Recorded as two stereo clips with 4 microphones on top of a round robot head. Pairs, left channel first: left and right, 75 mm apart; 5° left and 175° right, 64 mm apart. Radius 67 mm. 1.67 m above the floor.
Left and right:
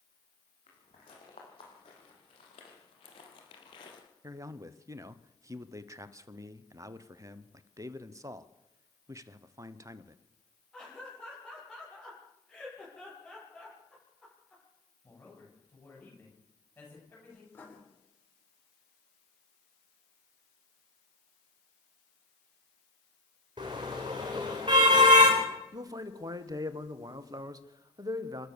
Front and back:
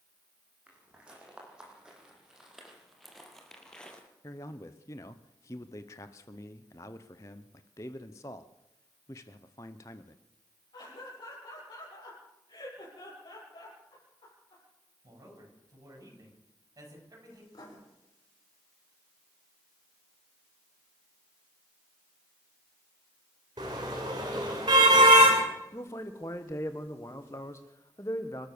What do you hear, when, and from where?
0.7 s footsteps: 115° left, 6 m; by 4.0 s 75° left, 3 m
4.2 s a man speaking: 45° right, 1.0 m
10.7 s laughter: 5° left, 7 m
15.0 s a man speaking: 155° left, 8.5 m
17.5 s writing: 25° left, 5 m
23.6 s a car horn: 135° right, 3.5 m
25.7 s a man speaking: 50° right, 1.4 m